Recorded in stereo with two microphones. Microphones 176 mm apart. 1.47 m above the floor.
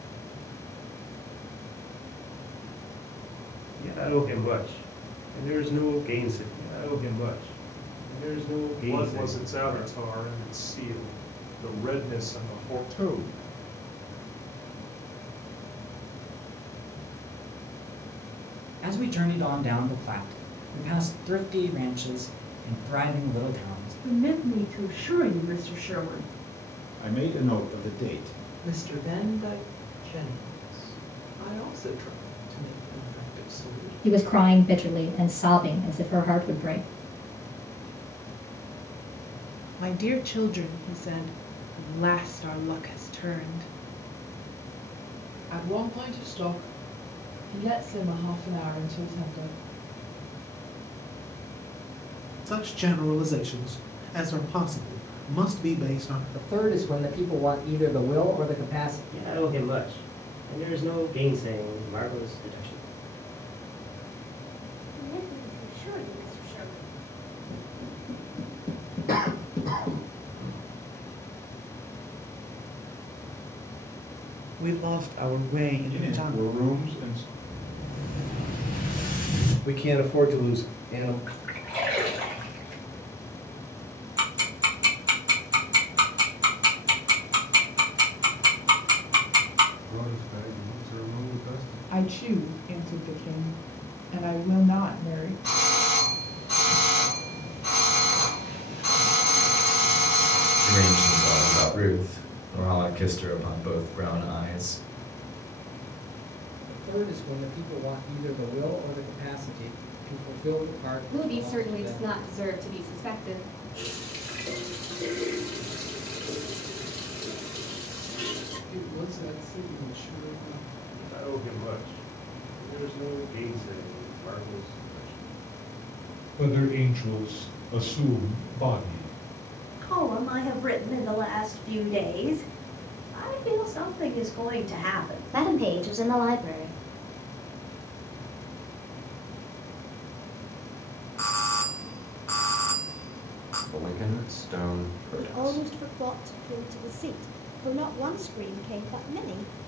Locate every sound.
3.8 s a man speaking: 70° left (ahead or behind), 1.0 m
6.5 s a man speaking: 55° left (ahead or behind), 1.0 m
8.8 s a man speaking: 20° left (ahead or behind), 1.5 m
12.9 s a man speaking: 25° left (ahead or behind), 1.1 m
18.8 s a man speaking: 65° right (ahead or behind), 1.1 m
24.0 s a woman speaking: 15° left (ahead or behind), 1.7 m
27.0 s a man speaking: 45° left (ahead or behind), 1.2 m
28.6 s a woman speaking: 20° left (ahead or behind), 2.0 m
34.0 s a woman speaking: 60° left (ahead or behind), 1.7 m
39.8 s a woman speaking: 65° left (ahead or behind), 0.7 m
45.5 s a woman speaking: 40° right (ahead or behind), 2 m
52.5 s a man speaking: centre (ahead or behind), 0.7 m
56.3 s a man speaking: 10° right (ahead or behind), 1.1 m
59.1 s a man speaking: 30° right (ahead or behind), 1.6 m
65.0 s a woman speaking: 15° left (ahead or behind), 2.5 m
67.5 s footsteps: 15° left (ahead or behind), 1.8 m; by 70.0 s 20° left (ahead or behind), 1.9 m
69.1 s a cough: 60° left (ahead or behind), 1.6 m
74.6 s a man speaking: 50° right (ahead or behind), 0.6 m
75.9 s a man speaking: 50° right (ahead or behind), 1.7 m
77.3 s an explosion: 50° left (ahead or behind), 1.3 m
79.7 s a man speaking: 70° left (ahead or behind), 1.0 m
81.3 s a splash: 5° left (ahead or behind), 2.5 m
84.2 s ticking: 20° right (ahead or behind), 1.2 m
89.8 s a man speaking: 65° right (ahead or behind), 1.3 m
91.9 s a woman speaking: 45° left (ahead or behind), 1.1 m
95.4 s a doorbell: 70° left (ahead or behind), 2 m
100.6 s a man speaking: 15° left (ahead or behind), 2.5 m
106.7 s a man speaking: 70° right (ahead or behind), 0.9 m
111.1 s a woman speaking: centre (ahead or behind), 2.5 m
113.7 s a running tap: 20° left (ahead or behind), 2.5 m
118.7 s a woman speaking: 80° left, 1.5 m
120.9 s a man speaking: 25° left (ahead or behind), 1.8 m
126.4 s a man speaking: 50° left (ahead or behind), 1.7 m
129.8 s a woman speaking: 20° left (ahead or behind), 2 m
135.3 s a woman speaking: 15° right (ahead or behind), 0.9 m
141.2 s a doorbell: 15° left (ahead or behind), 0.7 m
143.7 s a man speaking: 15° right (ahead or behind), 1.1 m
145.2 s a woman speaking: 35° right (ahead or behind), 0.6 m